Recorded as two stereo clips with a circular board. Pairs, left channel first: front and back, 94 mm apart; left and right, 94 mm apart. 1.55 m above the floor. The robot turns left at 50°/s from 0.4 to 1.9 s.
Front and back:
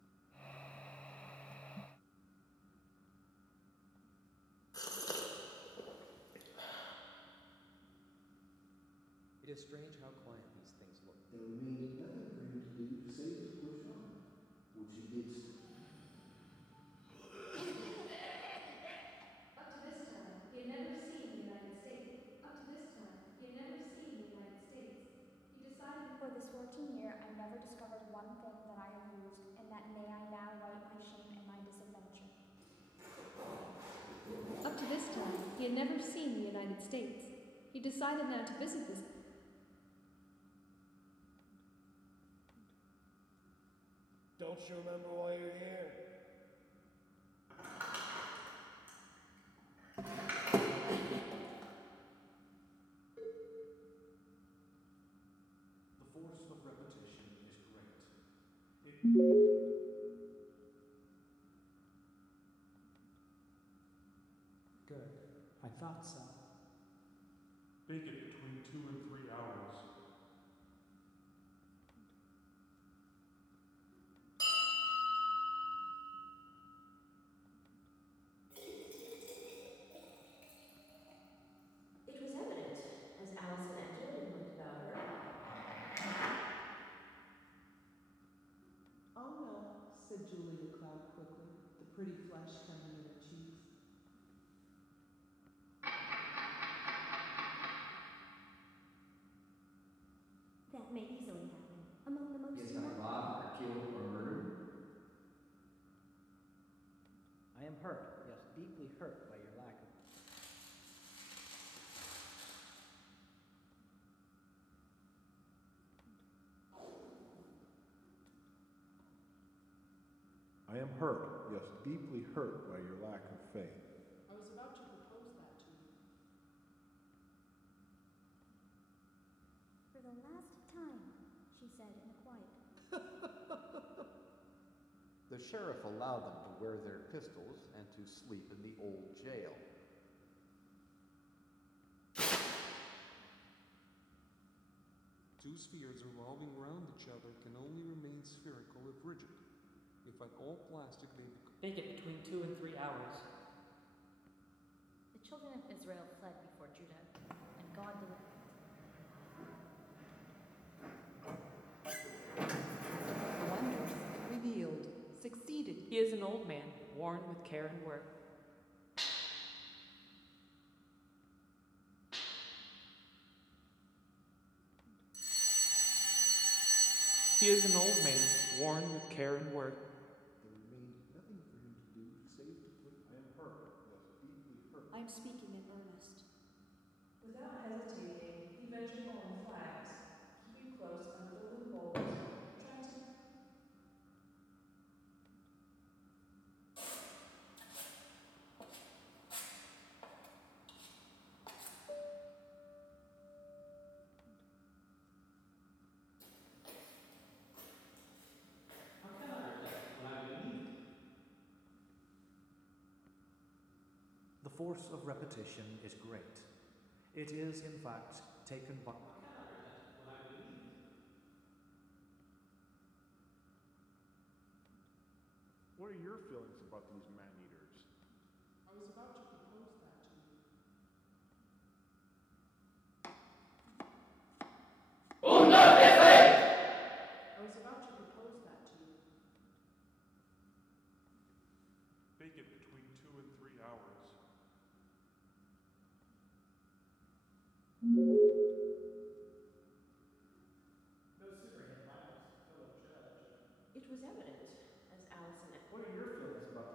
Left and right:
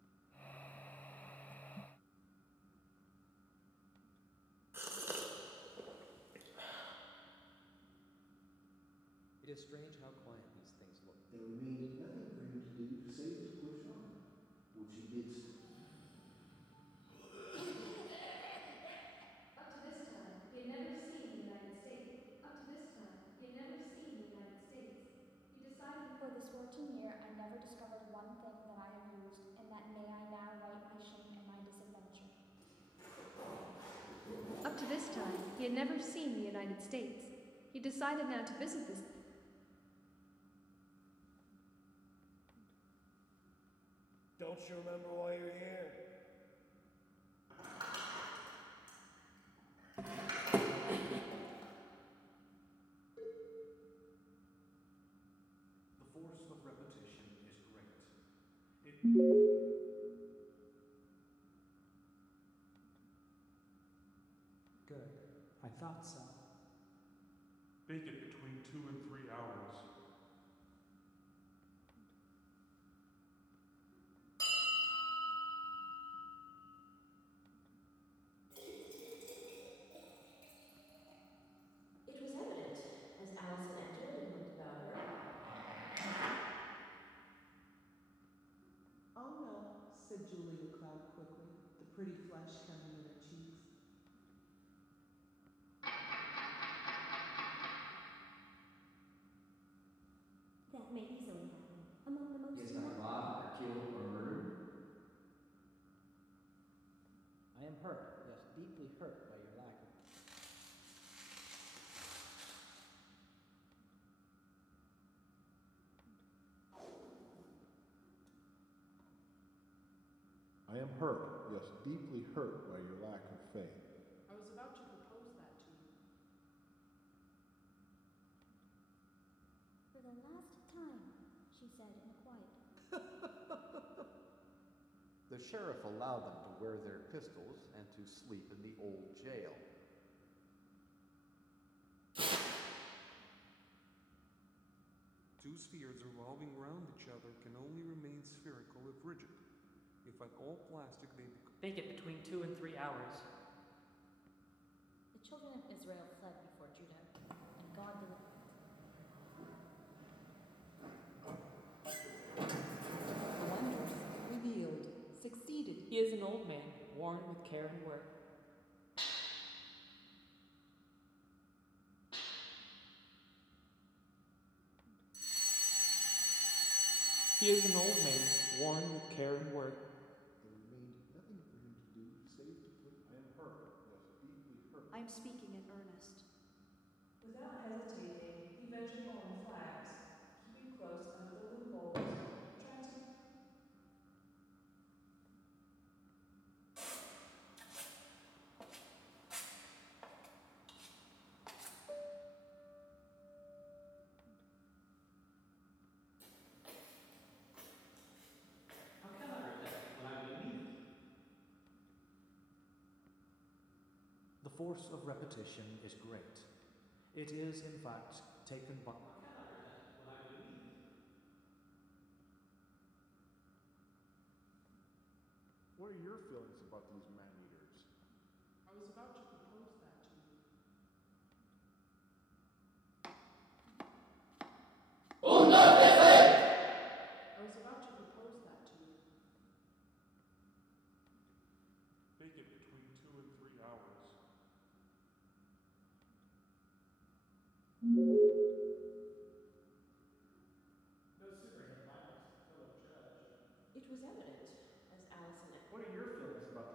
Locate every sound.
4.7 s a gasp: 35° right, 1.1 m
9.4 s a man speaking: 135° left, 0.9 m
11.3 s a man speaking: 45° right, 3 m
15.6 s a cough: 80° left, 1.5 m
19.6 s a woman speaking: 120° left, 6 m
22.4 s a woman speaking: 45° left, 6 m
26.2 s a woman speaking: 60° right, 1.4 m
32.6 s a zipper: 125° left, 3.5 m
34.6 s a woman speaking: 10° right, 1.0 m
39.1 s a whoosh: 175° right, 3 m
44.4 s a man speaking: 145° left, 0.8 m
47.5 s crumpling: 110° right, 4 m
50.0 s cutlery clinking: 145° right, 1.0 m
51.3 s dripping: 85° left, 2.5 m
53.2 s a cowbell: 110° left, 4 m
56.0 s a man speaking: 25° left, 2.5 m
59.0 s an alarm: 20° right, 0.8 m
64.9 s a woman speaking: 40° left, 1.3 m
67.9 s a man speaking: 5° left, 1.8 m
74.4 s a bell: 45° left, 4.5 m
78.5 s a splash: 110° right, 3 m
82.1 s a woman speaking: 60° left, 5 m
84.9 s a zipper: 55° right, 1.9 m
89.2 s a woman speaking: 35° left, 1.2 m
95.8 s ticking: 120° left, 2 m
100.7 s a woman speaking: 105° right, 0.9 m
102.5 s a man speaking: 120° right, 5 m
107.5 s a man speaking: 70° right, 1.1 m
110.0 s a crack: 10° right, 1.8 m
116.7 s tape being pulled: 175° left, 1.3 m
120.7 s a man speaking: 120° right, 0.9 m
124.3 s a woman speaking: 15° left, 1.8 m
129.9 s a woman speaking: 65° left, 1.1 m
132.8 s laughter: 140° right, 0.8 m
135.3 s a man speaking: 45° right, 0.8 m
142.2 s tearing paper: 80° right, 1.0 m
145.4 s a man speaking: 30° right, 0.7 m
151.6 s a man speaking: 175° right, 1.4 m
155.1 s a woman speaking: 105° left, 1.2 m
157.2 s a sliding door: 105° right, 0.7 m
163.4 s a woman speaking: 100° left, 1.0 m
165.9 s a woman speaking: 95° right, 0.8 m
169.0 s dishes clattering: 90° left, 2.5 m
175.1 s a fire alarm: 50° left, 5 m
177.4 s a woman speaking: 85° left, 0.7 m
180.4 s a man speaking: 55° left, 1.0 m
183.1 s a man speaking: 45° right, 2.0 m
184.9 s a woman speaking: 170° left, 1.1 m
187.2 s a woman speaking: 130° left, 6 m
191.9 s a thud: 65° right, 1.5 m
196.8 s a squeak: 5° right, 1.5 m
201.9 s a piano: 10° left, 0.7 m
206.2 s footsteps: 30° right, 2.5 m; by 209.8 s 5° right, 6.5 m
209.0 s a man speaking: 20° left, 5 m
214.4 s a man speaking: 125° left, 1.0 m
219.0 s a man speaking: 105° left, 5 m
225.8 s a man speaking: 75° left, 0.7 m
228.7 s a woman speaking: 165° right, 2.5 m
233.0 s chopping: 30° right, 0.6 m
235.2 s a shout: 70° right, 0.5 m
237.3 s a woman speaking: 60° left, 2 m
242.2 s a man speaking: 95° right, 1.3 m
247.8 s an alarm: 115° right, 6 m
251.2 s a man speaking: 120° left, 3.5 m
253.7 s a woman speaking: 70° left, 2 m
255.7 s a man speaking: 10° right, 3.5 m